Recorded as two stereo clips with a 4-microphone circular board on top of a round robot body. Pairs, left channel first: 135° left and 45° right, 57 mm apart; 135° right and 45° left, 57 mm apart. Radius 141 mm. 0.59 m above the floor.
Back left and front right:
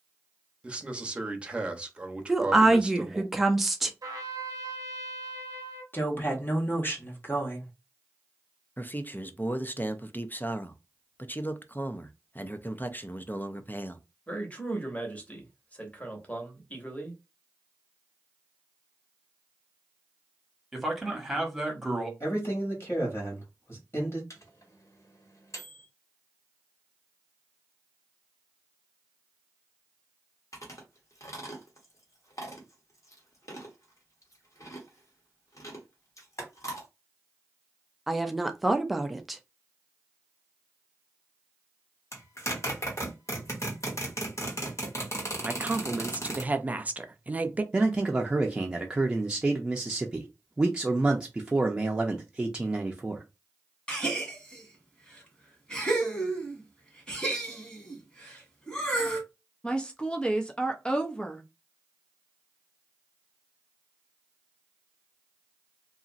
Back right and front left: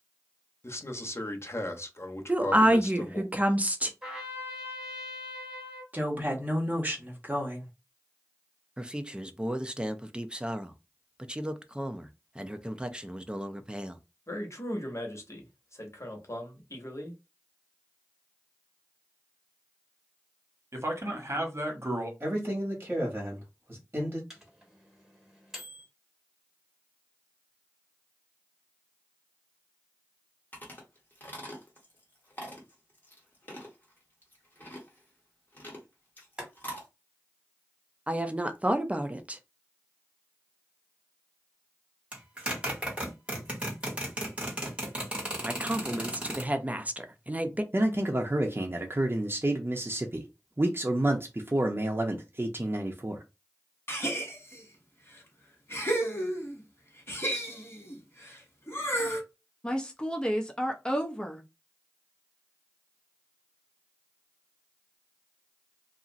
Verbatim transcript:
This necessary task on which Who are Claudius you who stumbled. comes to... Job had no notion of going. Her features bore the stamp of deep sorrow, but she looked calmer, and her complexion was no longer pale. Very true, Your Majesty, said Colonel Plum eagerly. If I cannot have that girl... Everything in the caravan was ended. I have not thought about it. My compliments to the headmaster, and I bet... Then I think of a hurricane that occurred in the state of Mississippi, weeks or months before May eleventh, eighteen ninety-four. My school days are over.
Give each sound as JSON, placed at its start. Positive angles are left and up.
{"t": 0.6, "sound": "a man speaking", "azimuth_deg": -115, "distance_m": 0.8}
{"t": 2.3, "sound": "a woman speaking", "azimuth_deg": 35, "distance_m": 0.6}
{"t": 4.0, "sound": "a trumpet", "azimuth_deg": -40, "distance_m": 0.8}
{"t": 5.9, "sound": "a woman speaking", "azimuth_deg": 95, "distance_m": 1.4}
{"t": 8.8, "sound": "a man speaking", "azimuth_deg": 110, "distance_m": 0.6}
{"t": 14.3, "sound": "a man speaking", "azimuth_deg": -160, "distance_m": 1.2}
{"t": 20.7, "sound": "a man speaking", "azimuth_deg": 45, "distance_m": 1.4}
{"t": 22.2, "sound": "a man speaking", "azimuth_deg": 100, "distance_m": 1.5}
{"t": 24.3, "sound": "a microwave", "azimuth_deg": 125, "distance_m": 1.7}
{"t": 30.5, "sound": "chewing", "azimuth_deg": 165, "distance_m": 1.1}
{"t": 36.4, "sound": "boiling", "azimuth_deg": 120, "distance_m": 2.0}
{"t": 38.1, "sound": "a woman speaking", "azimuth_deg": 40, "distance_m": 0.6}
{"t": 42.1, "sound": "a zipper", "azimuth_deg": 115, "distance_m": 1.6}
{"t": 45.4, "sound": "a woman speaking", "azimuth_deg": 0, "distance_m": 0.7}
{"t": 47.7, "sound": "a man speaking", "azimuth_deg": 25, "distance_m": 0.7}
{"t": 53.9, "sound": "a gasp", "azimuth_deg": -155, "distance_m": 1.7}
{"t": 59.6, "sound": "a woman speaking", "azimuth_deg": 175, "distance_m": 0.8}